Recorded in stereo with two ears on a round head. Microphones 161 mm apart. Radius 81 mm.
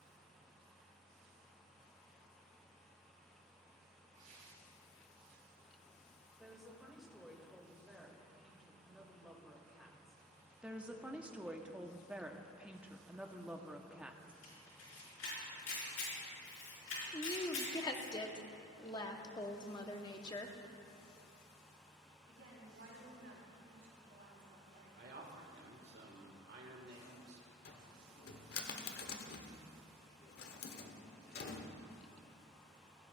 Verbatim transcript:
There's a funny story told of Ferret, another lover of cats. There is a funny story told of Ferret, painter, another lover of cats. You guessed it, laughed old Mother Nature. I offered him some iron nails.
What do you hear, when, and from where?
4.1 s tearing paper: 50° right (ahead or behind), 3 m
6.4 s a woman speaking: centre (ahead or behind), 2 m
10.6 s a woman speaking: 5° right (ahead or behind), 0.8 m
14.4 s a camera shutter: 85° left, 4.5 m
17.1 s a woman speaking: 20° left (ahead or behind), 0.8 m
22.3 s a woman speaking: 70° right (ahead or behind), 4 m
25.0 s a man speaking: 60° right (ahead or behind), 1.7 m
27.6 s a cupboard door: 55° left (ahead or behind), 1.0 m